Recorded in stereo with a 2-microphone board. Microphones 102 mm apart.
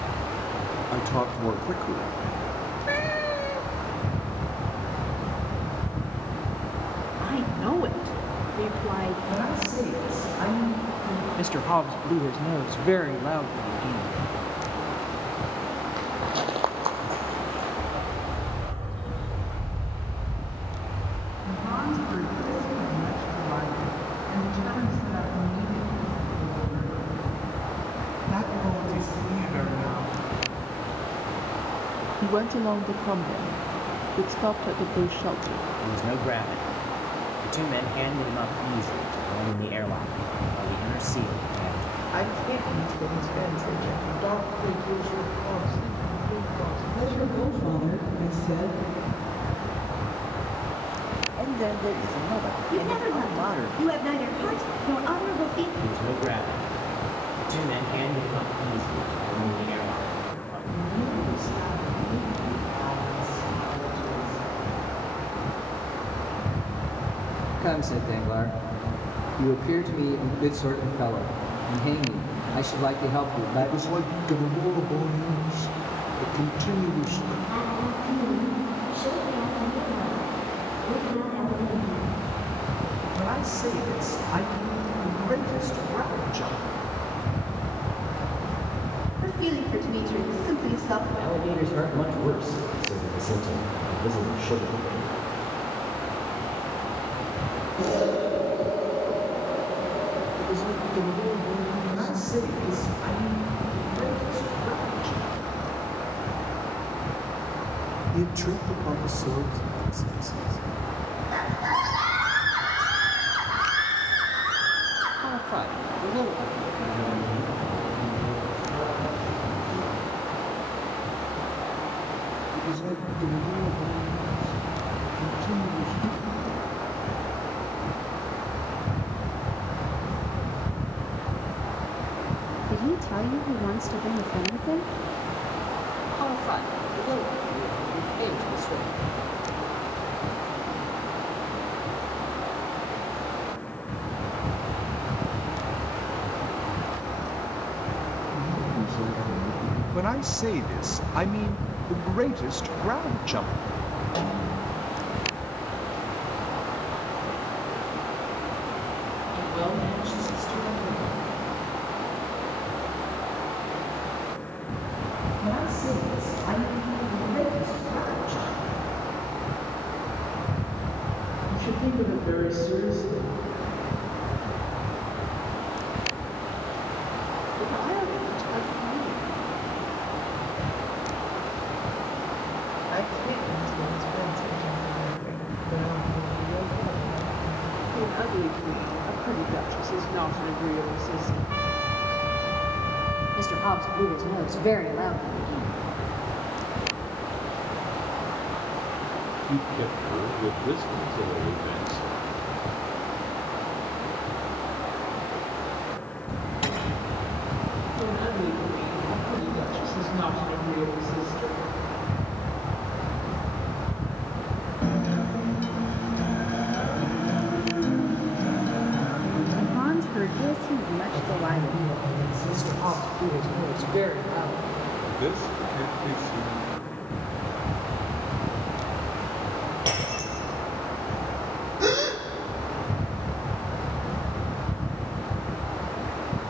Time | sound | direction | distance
0.9 | a man speaking | 25° left (ahead or behind) | 0.8 m
2.6 | a cat meowing | 20° left (ahead or behind) | 1.1 m
7.2 | a woman speaking | 15° right (ahead or behind) | 1.3 m
9.3 | a man speaking | 20° right (ahead or behind) | 4 m
11.4 | a woman speaking | 15° left (ahead or behind) | 0.6 m
16.0 | footsteps | 40° right (ahead or behind) | 1.2 m
17.8 | a dog barking | 75° right (ahead or behind) | 1.1 m
21.4 | a woman speaking | 40° right (ahead or behind) | 5.5 m
28.3 | a man speaking | 15° right (ahead or behind) | 4 m
32.2 | a woman speaking | 25° right (ahead or behind) | 0.7 m
35.8 | a man speaking | 25° left (ahead or behind) | 0.7 m
42.1 | a woman speaking | 30° left (ahead or behind) | 2.5 m
44.2 | a man speaking | 50° left (ahead or behind) | 2.5 m
46.9 | a woman speaking | 80° left | 5 m
51.4 | a man speaking | 25° right (ahead or behind) | 0.8 m
52.7 | a woman speaking | 5° right (ahead or behind) | 1.3 m
55.8 | a man speaking | 25° right (ahead or behind) | 1.7 m
60.7 | a woman speaking | 55° left (ahead or behind) | 6.5 m
67.6 | a man speaking | 35° left (ahead or behind) | 1.5 m
73.6 | a man speaking | 30° left (ahead or behind) | 1.5 m
77.5 | a woman speaking | 20° right (ahead or behind) | 9 m
83.2 | a man speaking | 30° right (ahead or behind) | 4.5 m
89.2 | a woman speaking | 40° right (ahead or behind) | 4.5 m
91.1 | a man speaking | 10° left (ahead or behind) | 2 m
97.8 | an explosion | 80° left | 5.5 m
100.4 | a man speaking | centre (ahead or behind) | 2.0 m
101.9 | a man speaking | 5° right (ahead or behind) | 8 m
108.1 | a man speaking | 30° right (ahead or behind) | 1.7 m
111.3 | a scream | 40° right (ahead or behind) | 4 m
115.2 | a man speaking | 45° right (ahead or behind) | 0.9 m
116.7 | a man speaking | 10° right (ahead or behind) | 6 m
122.5 | a man speaking | 35° right (ahead or behind) | 3.5 m
126.0 | a thud | 60° left (ahead or behind) | 2.5 m
132.7 | a woman speaking | 25° left (ahead or behind) | 0.6 m
136.2 | a man speaking | 35° left (ahead or behind) | 1.6 m
148.3 | a man speaking | 35° right (ahead or behind) | 5 m
149.9 | a man speaking | 5° right (ahead or behind) | 0.6 m
154.2 | a snare drum | 55° left (ahead or behind) | 2.5 m
159.3 | a woman speaking | centre (ahead or behind) | 6 m
165.4 | a man speaking | 25° left (ahead or behind) | 4 m
171.5 | a woman speaking | 40° left (ahead or behind) | 8 m
177.6 | a woman speaking | 45° right (ahead or behind) | 1.8 m
182.9 | a woman speaking | 35° left (ahead or behind) | 2 m
187.9 | a woman speaking | 30° right (ahead or behind) | 1.4 m
191.5 | a trumpet | 20° right (ahead or behind) | 1.6 m
193.4 | a woman speaking | 35° left (ahead or behind) | 1.5 m
199.5 | a man speaking | 50° right (ahead or behind) | 1.0 m
206.3 | an alarm | 70° left (ahead or behind) | 6.5 m
208.0 | a woman speaking | 45° right (ahead or behind) | 6.5 m
214.8 | a guitar | 20° left (ahead or behind) | 0.8 m
219.6 | a woman speaking | centre (ahead or behind) | 0.7 m
221.1 | a man speaking | 25° left (ahead or behind) | 3 m
222.5 | a woman speaking | 45° right (ahead or behind) | 2.0 m
225.0 | a man speaking | 20° right (ahead or behind) | 1.6 m
229.9 | breaking glass | 45° right (ahead or behind) | 6 m
231.8 | a gasp | 30° right (ahead or behind) | 1.0 m